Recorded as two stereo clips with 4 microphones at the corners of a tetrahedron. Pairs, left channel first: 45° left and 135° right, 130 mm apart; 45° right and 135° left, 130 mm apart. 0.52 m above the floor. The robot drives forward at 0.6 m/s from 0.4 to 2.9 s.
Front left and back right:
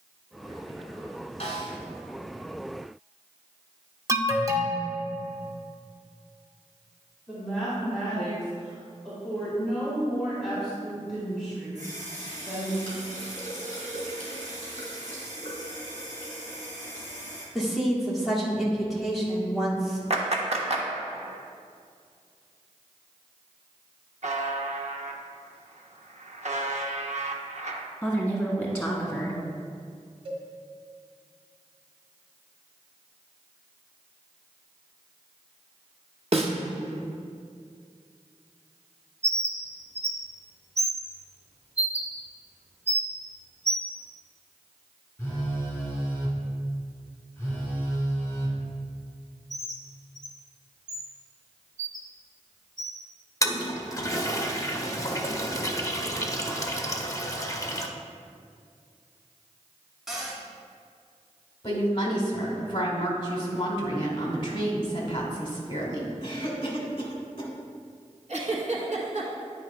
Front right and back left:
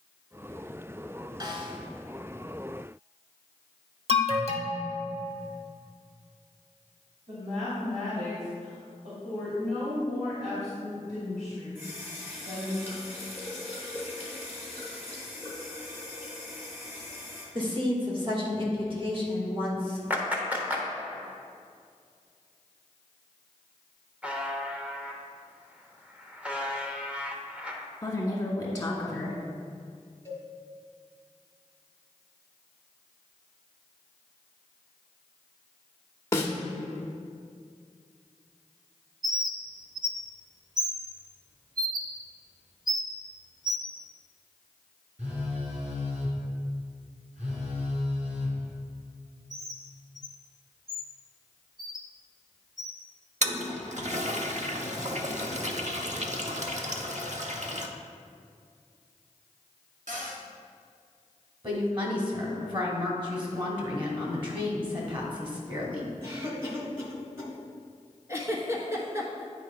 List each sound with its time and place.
1.4 s a snare drum: 80° left, 1.0 m; by 1.8 s 95° left, 1.0 m
4.1 s an alarm: 160° left, 0.8 m
7.3 s a woman speaking: 130° left, 2.5 m
11.8 s a running tap: 150° right, 2.5 m
17.6 s a woman speaking: 135° left, 1.6 m
20.1 s a clap: 150° right, 1.1 m
24.2 s a buzzer: 145° right, 0.7 m
28.0 s a woman speaking: 25° right, 1.3 m
30.2 s a cowbell: 110° right, 1.6 m
36.3 s a snare drum: 110° right, 1.0 m
39.2 s a bird: 170° right, 0.6 m
45.2 s a phone buzzing: 115° left, 2 m
49.5 s a bird: 105° right, 0.8 m
53.4 s a toilet flushing: 110° left, 0.6 m
60.1 s a cupboard door: 140° left, 1.8 m
61.6 s a woman speaking: 95° left, 1.9 m
66.2 s a cough: 90° left, 2 m
68.3 s a giggle: 155° right, 1.2 m